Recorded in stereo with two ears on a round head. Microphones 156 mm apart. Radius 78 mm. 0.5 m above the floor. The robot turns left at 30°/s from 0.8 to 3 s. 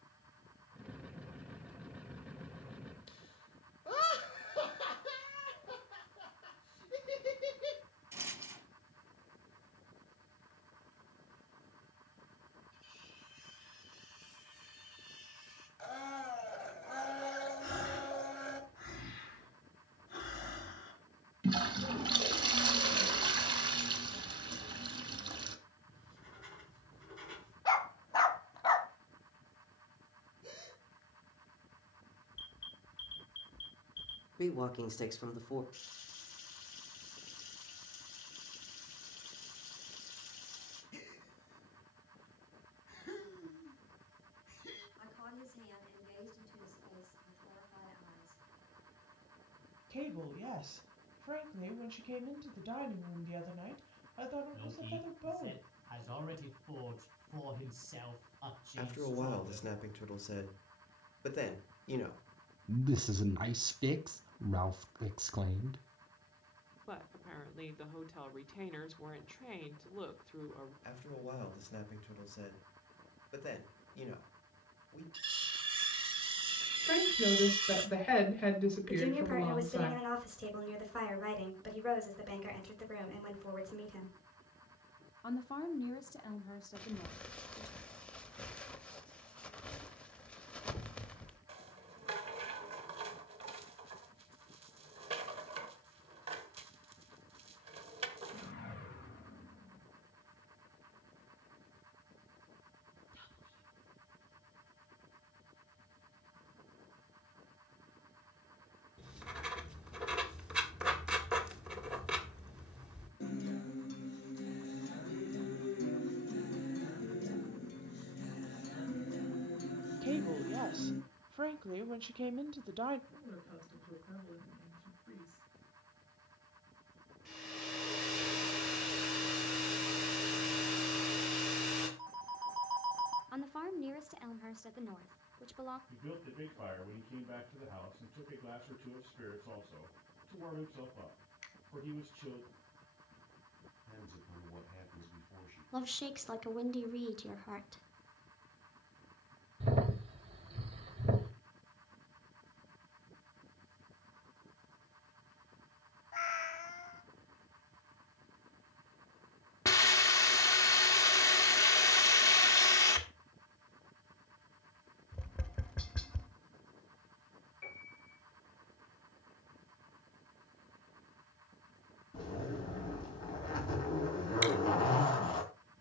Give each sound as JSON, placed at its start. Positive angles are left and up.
{"t": 3.1, "sound": "laughter", "side_deg": 30, "distance_m": 2.5}
{"t": 8.1, "sound": "a rattle", "side_deg": -15, "distance_m": 1.2}
{"t": 12.7, "sound": "cutlery clinking", "side_deg": 0, "distance_m": 6.5}
{"t": 15.8, "sound": "a blender", "side_deg": 5, "distance_m": 8.5}
{"t": 17.6, "sound": "a gasp", "side_deg": 55, "distance_m": 5.0}
{"t": 21.4, "sound": "a toilet flushing", "side_deg": -25, "distance_m": 1.4}
{"t": 25.9, "sound": "writing", "side_deg": -5, "distance_m": 7.0}
{"t": 27.6, "sound": "a dog barking", "side_deg": 20, "distance_m": 1.1}
{"t": 30.4, "sound": "a gasp", "side_deg": -30, "distance_m": 3.0}
{"t": 32.4, "sound": "an alarm", "side_deg": 25, "distance_m": 5.0}
{"t": 34.4, "sound": "a man speaking", "side_deg": 20, "distance_m": 1.6}
{"t": 35.7, "sound": "a running tap", "side_deg": 50, "distance_m": 4.5}
{"t": 40.9, "sound": "a gasp", "side_deg": 15, "distance_m": 2.5}
{"t": 45.0, "sound": "a woman speaking", "side_deg": 50, "distance_m": 5.0}
{"t": 49.9, "sound": "a woman speaking", "side_deg": -30, "distance_m": 3.0}
{"t": 54.5, "sound": "a man speaking", "side_deg": -20, "distance_m": 3.5}
{"t": 58.8, "sound": "a man speaking", "side_deg": 40, "distance_m": 1.8}
{"t": 62.7, "sound": "a man speaking", "side_deg": -25, "distance_m": 0.9}
{"t": 66.9, "sound": "a woman speaking", "side_deg": 5, "distance_m": 1.1}
{"t": 70.8, "sound": "a man speaking", "side_deg": 40, "distance_m": 3.0}
{"t": 75.1, "sound": "cutlery clinking", "side_deg": -30, "distance_m": 1.5}
{"t": 76.9, "sound": "a woman speaking", "side_deg": 5, "distance_m": 8.0}
{"t": 78.9, "sound": "a woman speaking", "side_deg": 0, "distance_m": 8.0}
{"t": 85.2, "sound": "a woman speaking", "side_deg": 20, "distance_m": 1.4}
{"t": 86.8, "sound": "crumpling", "side_deg": 5, "distance_m": 0.9}
{"t": 91.5, "sound": "a rattle", "side_deg": -35, "distance_m": 1.2}
{"t": 98.3, "sound": "a whoosh", "side_deg": 60, "distance_m": 3.5}
{"t": 103.1, "sound": "whispering", "side_deg": 10, "distance_m": 2.0}
{"t": 109.0, "sound": "writing", "side_deg": -5, "distance_m": 1.5}
{"t": 113.2, "sound": "a guitar", "side_deg": 65, "distance_m": 3.0}
{"t": 120.0, "sound": "a woman speaking", "side_deg": -25, "distance_m": 0.7}
{"t": 123.1, "sound": "a woman speaking", "side_deg": -5, "distance_m": 5.5}
{"t": 127.2, "sound": "a hair dryer", "side_deg": 0, "distance_m": 6.0}
{"t": 132.0, "sound": "a phone ringing", "side_deg": -25, "distance_m": 1.3}
{"t": 133.3, "sound": "a woman speaking", "side_deg": -5, "distance_m": 1.1}
{"t": 135.9, "sound": "a man speaking", "side_deg": -10, "distance_m": 4.5}
{"t": 141.4, "sound": "a finger snap", "side_deg": 40, "distance_m": 2.5}
{"t": 143.9, "sound": "a man speaking", "side_deg": 10, "distance_m": 3.0}
{"t": 145.7, "sound": "a woman speaking", "side_deg": 0, "distance_m": 1.4}
{"t": 149.6, "sound": "a crack", "side_deg": -35, "distance_m": 1.0}
{"t": 156.1, "sound": "a cat meowing", "side_deg": 40, "distance_m": 0.7}
{"t": 159.7, "sound": "a hiss", "side_deg": 20, "distance_m": 1.5}
{"t": 165.1, "sound": "tapping", "side_deg": 5, "distance_m": 0.7}
{"t": 167.6, "sound": "a piano", "side_deg": 5, "distance_m": 6.0}
{"t": 172.1, "sound": "a zipper", "side_deg": 25, "distance_m": 4.0}
{"t": 174.4, "sound": "chewing", "side_deg": -10, "distance_m": 1.3}